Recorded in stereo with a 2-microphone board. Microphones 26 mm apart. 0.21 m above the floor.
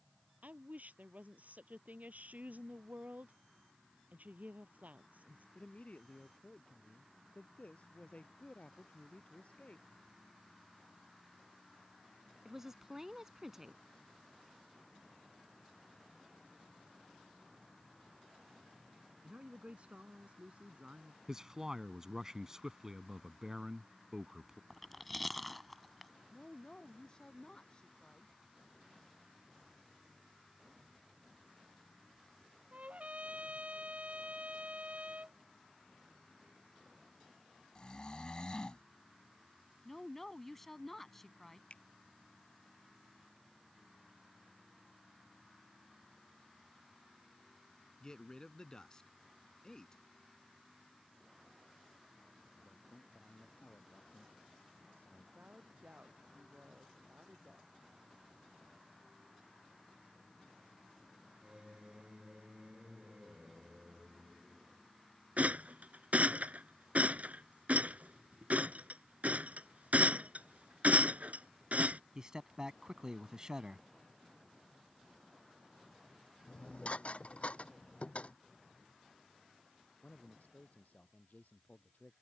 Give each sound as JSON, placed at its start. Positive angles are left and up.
{"t": 0.4, "sound": "a woman speaking", "side_deg": -75}
{"t": 5.5, "sound": "a man speaking", "side_deg": 50}
{"t": 12.4, "sound": "a woman speaking", "side_deg": -15}
{"t": 19.2, "sound": "a man speaking", "side_deg": -50}
{"t": 21.3, "sound": "a man speaking", "side_deg": -20}
{"t": 24.7, "sound": "chewing", "side_deg": 0}
{"t": 26.3, "sound": "a woman speaking", "side_deg": 30}
{"t": 32.7, "sound": "a trumpet", "side_deg": -55}
{"t": 37.8, "sound": "snoring", "side_deg": 30}
{"t": 39.9, "sound": "a woman speaking", "side_deg": 10}
{"t": 41.7, "sound": "a finger snap", "side_deg": 45}
{"t": 48.0, "sound": "a man speaking", "side_deg": 25}
{"t": 52.6, "sound": "a man speaking", "side_deg": 80}
{"t": 55.4, "sound": "a woman speaking", "side_deg": -60}
{"t": 61.4, "sound": "singing", "side_deg": -40}
{"t": 65.4, "sound": "a rattle", "side_deg": -70}
{"t": 72.2, "sound": "a man speaking", "side_deg": -30}
{"t": 76.5, "sound": "dishes clattering", "side_deg": 50}
{"t": 80.0, "sound": "a man speaking", "side_deg": 75}